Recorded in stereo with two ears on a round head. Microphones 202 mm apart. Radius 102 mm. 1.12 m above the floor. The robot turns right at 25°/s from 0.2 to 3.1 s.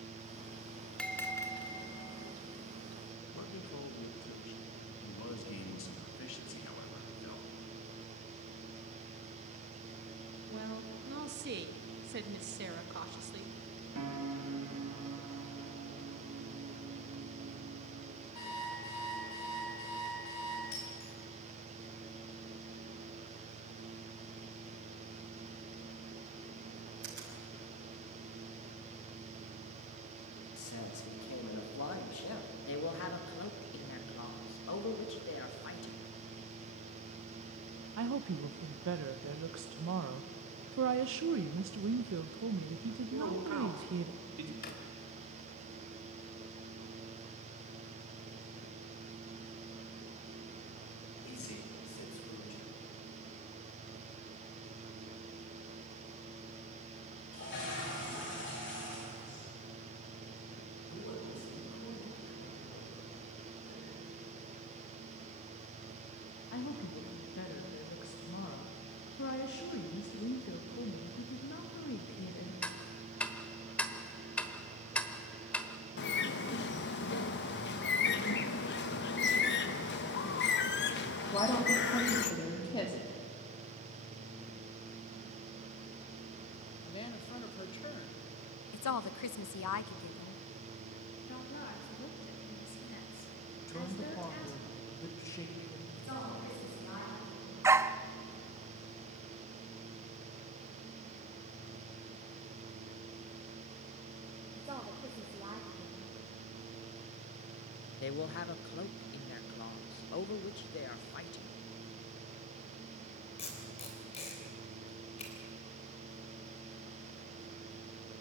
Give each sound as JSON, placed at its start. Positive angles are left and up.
{"t": 1.0, "sound": "a bell", "azimuth_deg": 5, "distance_m": 1.2}
{"t": 3.3, "sound": "a man speaking", "side_deg": 70, "distance_m": 1.2}
{"t": 5.0, "sound": "a man speaking", "side_deg": 60, "distance_m": 1.7}
{"t": 10.5, "sound": "a woman speaking", "side_deg": -45, "distance_m": 1.2}
{"t": 13.9, "sound": "a piano", "side_deg": -80, "distance_m": 1.8}
{"t": 18.4, "sound": "an alarm clock", "side_deg": 85, "distance_m": 8.5}
{"t": 20.7, "sound": "breaking glass", "side_deg": 75, "distance_m": 7.0}
{"t": 27.0, "sound": "a finger snap", "side_deg": -55, "distance_m": 6.0}
{"t": 30.6, "sound": "a man speaking", "side_deg": 70, "distance_m": 2.0}
{"t": 32.7, "sound": "a man speaking", "side_deg": 60, "distance_m": 1.9}
{"t": 38.0, "sound": "a woman speaking", "side_deg": -60, "distance_m": 0.6}
{"t": 43.1, "sound": "a man speaking", "side_deg": -80, "distance_m": 2.0}
{"t": 44.6, "sound": "a drawer", "side_deg": 45, "distance_m": 1.7}
{"t": 51.2, "sound": "a man speaking", "side_deg": 65, "distance_m": 3.0}
{"t": 57.3, "sound": "a toilet flushing", "side_deg": 55, "distance_m": 8.0}
{"t": 60.9, "sound": "a man speaking", "side_deg": 55, "distance_m": 7.0}
{"t": 66.5, "sound": "a woman speaking", "side_deg": 50, "distance_m": 1.3}
{"t": 72.6, "sound": "ticking", "side_deg": 5, "distance_m": 1.1}
{"t": 76.0, "sound": "a bird", "side_deg": 50, "distance_m": 1.1}
{"t": 81.3, "sound": "a woman speaking", "side_deg": 25, "distance_m": 2.5}
{"t": 86.8, "sound": "a woman speaking", "side_deg": 20, "distance_m": 1.3}
{"t": 88.7, "sound": "a woman speaking", "side_deg": 85, "distance_m": 0.7}
{"t": 91.3, "sound": "a woman speaking", "side_deg": 40, "distance_m": 2.5}
{"t": 93.5, "sound": "a man speaking", "side_deg": 15, "distance_m": 2.0}
{"t": 96.0, "sound": "a woman speaking", "side_deg": 85, "distance_m": 7.0}
{"t": 97.6, "sound": "a dog barking", "side_deg": -10, "distance_m": 0.5}
{"t": 104.6, "sound": "a woman speaking", "side_deg": -20, "distance_m": 1.3}
{"t": 108.0, "sound": "a man speaking", "side_deg": 50, "distance_m": 0.5}
{"t": 113.4, "sound": "tape being pulled", "side_deg": 25, "distance_m": 3.5}